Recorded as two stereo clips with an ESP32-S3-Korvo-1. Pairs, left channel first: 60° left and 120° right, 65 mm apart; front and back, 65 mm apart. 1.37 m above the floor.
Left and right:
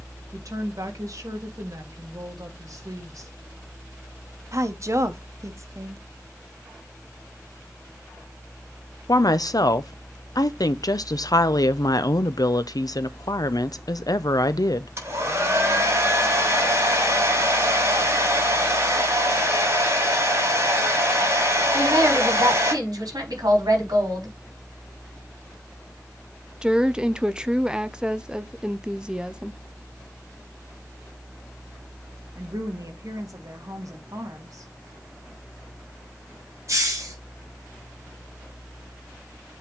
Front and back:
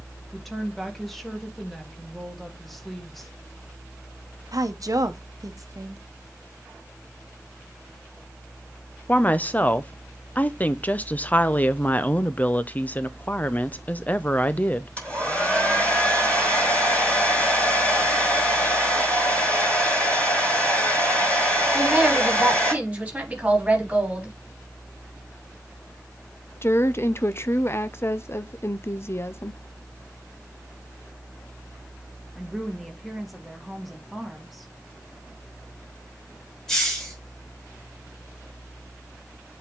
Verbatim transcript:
He turned back his shirt at the neck and rolled up his sleeves. "By Jove!" he exclaimed. For myself, I think just as highly of my own abilities and acquirements as ever I did. Your hair was of that tinge which might be called red gold. Stirred into a true access of enthusiasm. And ruined the appearance of their homes and farms.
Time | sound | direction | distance
0.3 | a woman speaking | 90° right | 1.9 m
4.5 | a woman speaking | 160° right | 1.0 m
9.1 | a woman speaking | 60° left | 0.6 m
15.0 | a hair dryer | 70° right | 6 m
21.7 | a woman speaking | 110° right | 3.5 m
26.6 | a woman speaking | 45° right | 0.5 m
32.4 | a woman speaking | 90° right | 2.0 m
36.7 | a hiss | 85° right | 3.5 m